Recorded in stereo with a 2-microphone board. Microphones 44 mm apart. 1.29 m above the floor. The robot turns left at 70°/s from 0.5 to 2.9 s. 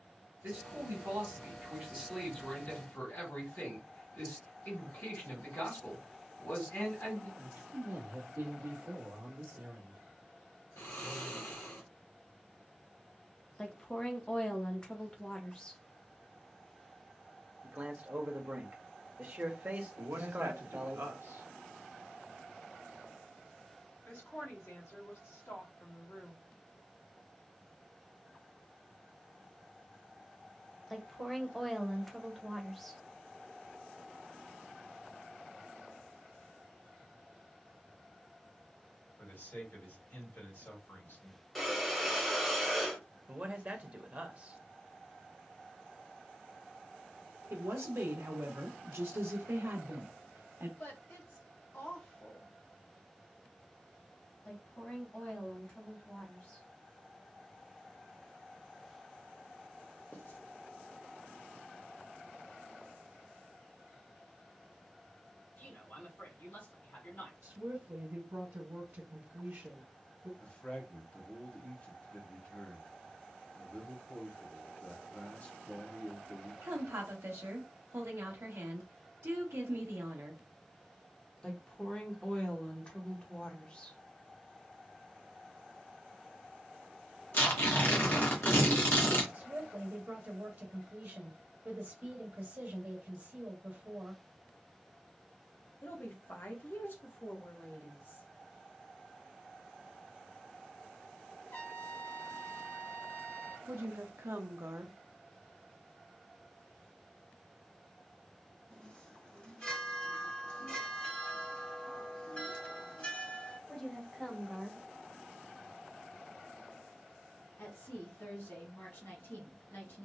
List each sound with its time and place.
0.4 s a man speaking: 70° right, 1.6 m; by 7.3 s 125° left, 1.6 m
7.4 s a man speaking: 60° right (ahead or behind), 1.1 m
10.8 s snoring: 65° left (ahead or behind), 0.8 m
13.6 s a woman speaking: 25° left (ahead or behind), 0.5 m
17.6 s a man speaking: 40° right (ahead or behind), 0.7 m
20.0 s a man speaking: 75° right (ahead or behind), 0.7 m
24.1 s a woman speaking: 75° left (ahead or behind), 1.4 m
30.9 s a woman speaking: centre (ahead or behind), 0.5 m
39.2 s a man speaking: 60° left (ahead or behind), 1.4 m
41.5 s breathing: 10° left (ahead or behind), 1.2 m
43.3 s a man speaking: 35° right (ahead or behind), 0.6 m
47.5 s a woman speaking: 70° right (ahead or behind), 0.8 m
50.8 s a woman speaking: 75° left (ahead or behind), 1.3 m
54.5 s a woman speaking: 30° left (ahead or behind), 1.2 m
60.1 s writing: 55° left (ahead or behind), 0.9 m
65.6 s a man speaking: 50° left (ahead or behind), 1.6 m
67.4 s a woman speaking: 60° right (ahead or behind), 1.1 m
70.4 s a man speaking: 30° left (ahead or behind), 0.9 m
76.6 s a woman speaking: 70° right (ahead or behind), 1.0 m
81.4 s a woman speaking: 25° left (ahead or behind), 0.8 m
87.3 s tearing paper: 50° left (ahead or behind), 0.8 m
89.3 s a woman speaking: 40° right (ahead or behind), 1.2 m
95.8 s a woman speaking: 50° left (ahead or behind), 0.8 m
101.5 s a trumpet: 50° left (ahead or behind), 1.1 m
103.7 s a woman speaking: 70° right (ahead or behind), 0.5 m
108.7 s a chime: 30° left (ahead or behind), 1.2 m
113.7 s a woman speaking: 15° left (ahead or behind), 0.8 m
117.6 s a woman speaking: 60° left (ahead or behind), 1.2 m